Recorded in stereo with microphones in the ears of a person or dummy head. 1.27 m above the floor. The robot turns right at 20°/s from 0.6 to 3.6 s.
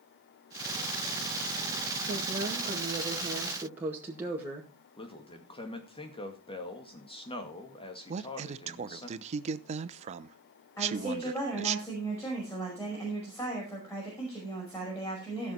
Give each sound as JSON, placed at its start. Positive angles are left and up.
{"t": 2.1, "sound": "a woman speaking", "azimuth_deg": -40, "distance_m": 2.0}
{"t": 5.0, "sound": "a man speaking", "side_deg": 30, "distance_m": 2.0}
{"t": 8.1, "sound": "a man speaking", "side_deg": -35, "distance_m": 0.8}
{"t": 10.8, "sound": "a woman speaking", "side_deg": 15, "distance_m": 5.5}